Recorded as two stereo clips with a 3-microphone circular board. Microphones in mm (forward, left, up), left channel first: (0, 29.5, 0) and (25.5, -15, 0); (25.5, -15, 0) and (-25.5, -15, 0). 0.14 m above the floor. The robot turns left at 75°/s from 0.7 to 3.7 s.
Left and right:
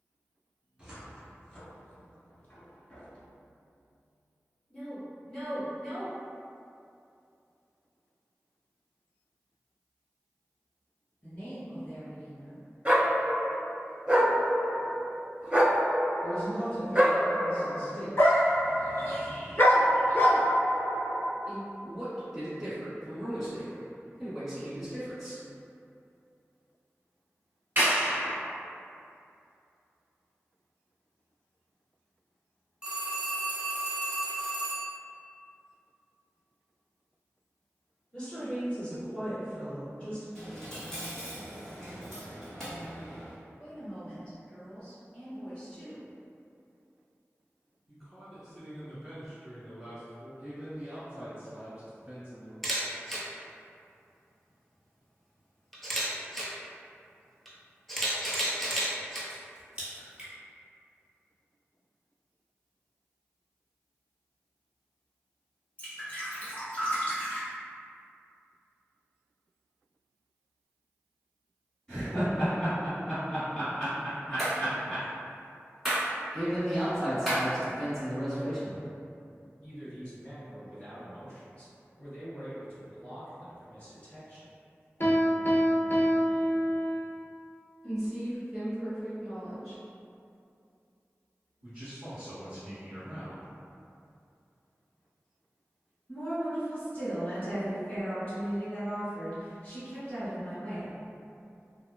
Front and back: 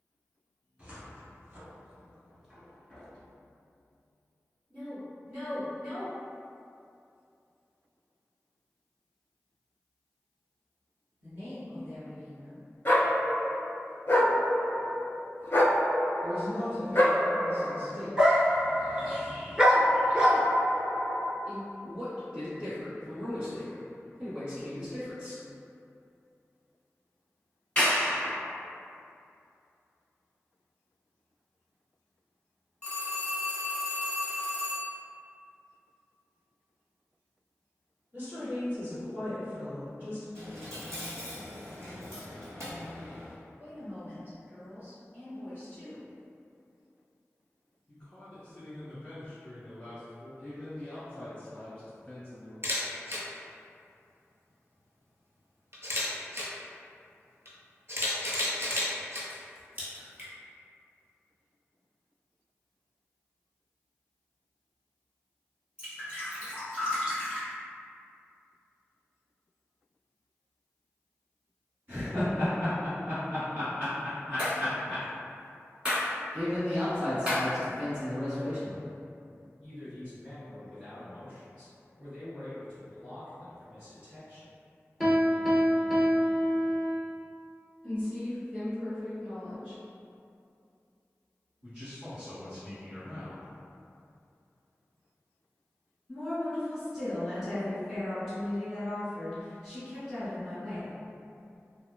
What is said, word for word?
No, no, no. The name of their redeemer was not a person state. In what did it differ from Rumour's figure, and whence came this difference? Mister Haynes is a quiet fellow, just... Wait a moment, girls, and boys too. You caught it sitting on the bench during the last war. Gave them the outside slabs to fence in their way. Gave them the outside slabs to fence in the reservation. Either these men were without emotions, or they were able to block them from his detection. Conceive imperfect knowledge. We just saw someone sneaking around. More wonderful still, at every fair opportunity that offered, she kept out of my way.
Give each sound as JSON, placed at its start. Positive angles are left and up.
{"t": 0.8, "sound": "a cupboard door", "azimuth_deg": -125, "distance_m": 0.8}
{"t": 4.7, "sound": "a woman speaking", "azimuth_deg": -175, "distance_m": 1.7}
{"t": 11.2, "sound": "a woman speaking", "azimuth_deg": 160, "distance_m": 2.0}
{"t": 12.8, "sound": "a dog barking", "azimuth_deg": -10, "distance_m": 0.7}
{"t": 16.2, "sound": "a woman speaking", "azimuth_deg": 160, "distance_m": 1.4}
{"t": 18.2, "sound": "a dog barking", "azimuth_deg": 110, "distance_m": 0.6}
{"t": 21.5, "sound": "a man speaking", "azimuth_deg": -140, "distance_m": 1.1}
{"t": 27.8, "sound": "a clap", "azimuth_deg": -60, "distance_m": 1.2}
{"t": 32.8, "sound": "a phone ringing", "azimuth_deg": -40, "distance_m": 0.7}
{"t": 38.1, "sound": "a woman speaking", "azimuth_deg": 170, "distance_m": 1.8}
{"t": 40.4, "sound": "a dropped coin", "azimuth_deg": -160, "distance_m": 0.9}
{"t": 43.6, "sound": "a woman speaking", "azimuth_deg": -175, "distance_m": 1.8}
{"t": 47.9, "sound": "a man speaking", "azimuth_deg": 15, "distance_m": 1.2}
{"t": 50.4, "sound": "a man speaking", "azimuth_deg": -45, "distance_m": 1.2}
{"t": 52.6, "sound": "a camera shutter", "azimuth_deg": -155, "distance_m": 0.5}
{"t": 59.3, "sound": "a crack", "azimuth_deg": -125, "distance_m": 0.9}
{"t": 65.8, "sound": "dripping", "azimuth_deg": 140, "distance_m": 1.7}
{"t": 71.9, "sound": "laughter", "azimuth_deg": -170, "distance_m": 1.9}
{"t": 74.4, "sound": "a clap", "azimuth_deg": -140, "distance_m": 1.2}
{"t": 76.3, "sound": "a man speaking", "azimuth_deg": -165, "distance_m": 1.1}
{"t": 79.6, "sound": "a man speaking", "azimuth_deg": 135, "distance_m": 1.9}
{"t": 85.0, "sound": "a piano", "azimuth_deg": 100, "distance_m": 0.6}
{"t": 87.8, "sound": "a woman speaking", "azimuth_deg": -150, "distance_m": 1.7}
{"t": 91.6, "sound": "a man speaking", "azimuth_deg": -115, "distance_m": 1.4}
{"t": 96.1, "sound": "a woman speaking", "azimuth_deg": 95, "distance_m": 1.2}